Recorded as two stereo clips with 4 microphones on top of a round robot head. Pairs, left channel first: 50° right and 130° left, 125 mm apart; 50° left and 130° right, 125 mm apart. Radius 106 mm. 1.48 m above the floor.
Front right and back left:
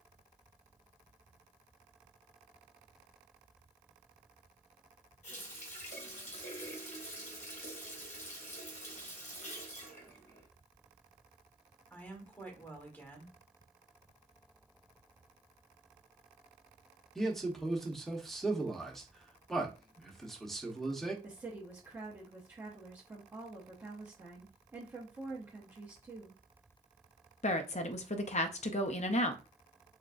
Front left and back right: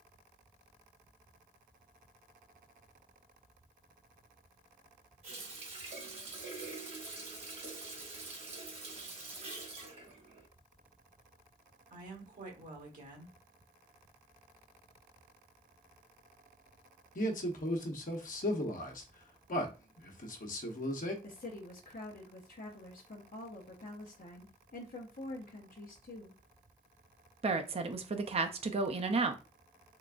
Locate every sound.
5.2 s a running tap: 90° right, 1.2 m
11.9 s a woman speaking: 125° right, 1.4 m
17.1 s a man speaking: 35° left, 1.0 m
21.2 s a woman speaking: 55° left, 0.7 m
27.4 s a woman speaking: 85° right, 0.6 m